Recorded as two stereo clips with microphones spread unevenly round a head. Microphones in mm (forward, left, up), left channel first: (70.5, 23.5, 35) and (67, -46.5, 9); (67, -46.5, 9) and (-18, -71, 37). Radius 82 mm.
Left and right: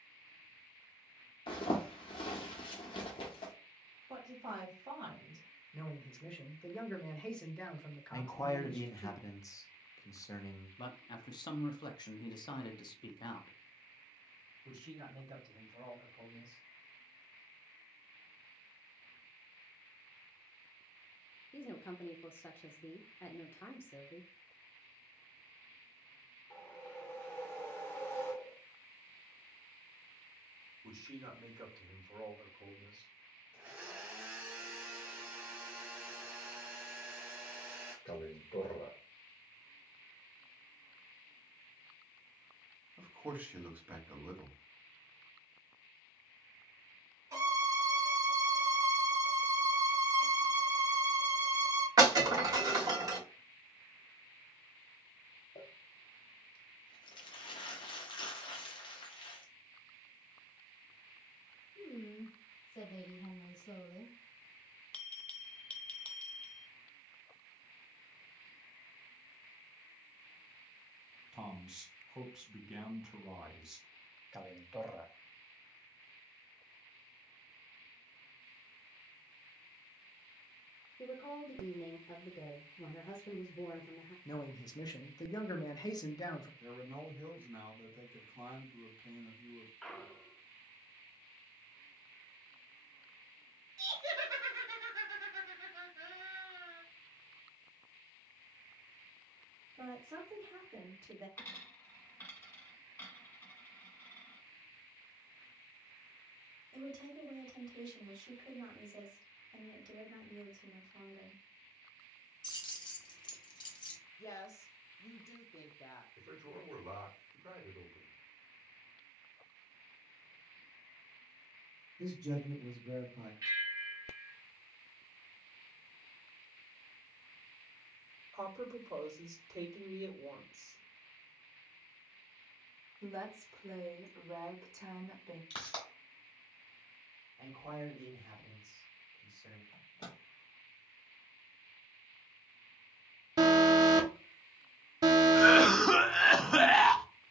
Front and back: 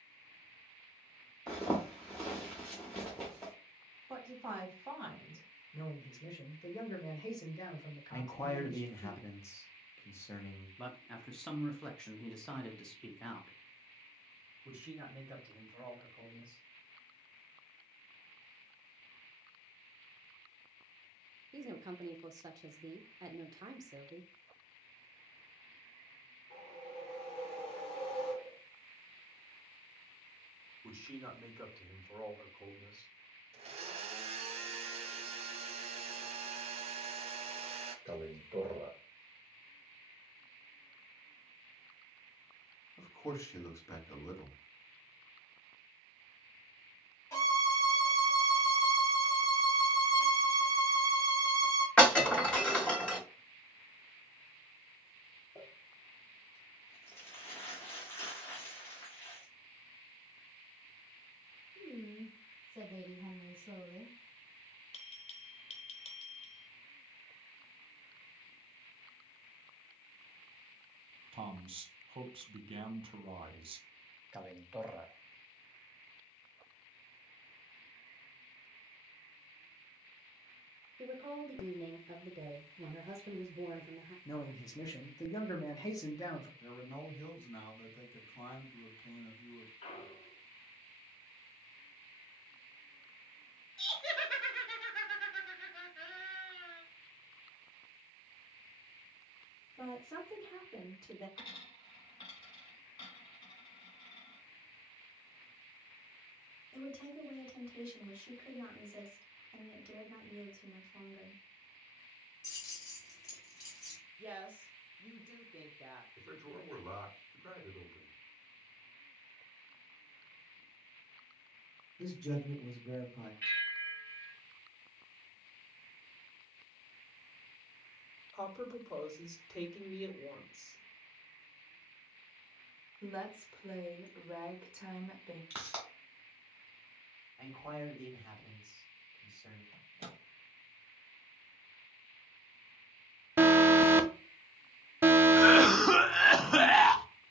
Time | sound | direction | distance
1.5 | a zipper | 100° left | 0.7 m
4.1 | a woman speaking | 90° right | 1.8 m
5.7 | a man speaking | straight ahead | 1.4 m
8.1 | a man speaking | 40° left | 0.9 m
10.8 | a man speaking | 80° left | 0.6 m
14.7 | a man speaking | 90° right | 1.7 m
21.5 | a woman speaking | 160° left | 0.5 m
26.5 | a whoosh | 30° left | 1.3 m
30.8 | a man speaking | 90° right | 2 m
33.5 | a blender | 165° right | 0.6 m
38.0 | a man speaking | 125° left | 0.6 m
43.0 | a man speaking | 35° right | 1.3 m
47.3 | a violin | 50° right | 1.9 m
52.0 | breaking glass | 65° right | 2 m
55.5 | crumpling | 85° left | 0.7 m
61.8 | a woman speaking | 115° left | 1.2 m
64.9 | a bell | 20° left | 0.7 m
71.3 | a man speaking | 155° right | 0.7 m
74.3 | a man speaking | 60° right | 0.6 m
81.0 | a woman speaking | 135° left | 0.6 m
84.2 | a man speaking | 50° left | 0.9 m
86.6 | a man speaking | 45° right | 2 m
89.8 | a clunk | 25° left | 0.6 m
93.8 | laughter | 65° right | 1.9 m
99.8 | a woman speaking | 55° right | 2 m
101.4 | a dropped coin | 80° left | 1.2 m
106.7 | a woman speaking | 90° right | 2.5 m
112.4 | keys jangling | 70° left | 0.7 m
114.2 | a woman speaking | 105° left | 0.6 m
116.2 | a man speaking | 95° right | 2.5 m
122.0 | a man speaking | 70° right | 1.6 m
123.4 | a bell | 50° right | 2.5 m
128.3 | a woman speaking | 65° right | 2.5 m
133.0 | a woman speaking | 80° right | 1.5 m
135.5 | a pop | 120° left | 0.9 m
137.4 | a man speaking | 85° right | 2 m
139.7 | a microwave | 150° left | 0.6 m
143.4 | an alarm | 90° right | 0.6 m
145.3 | a cough | 30° right | 0.5 m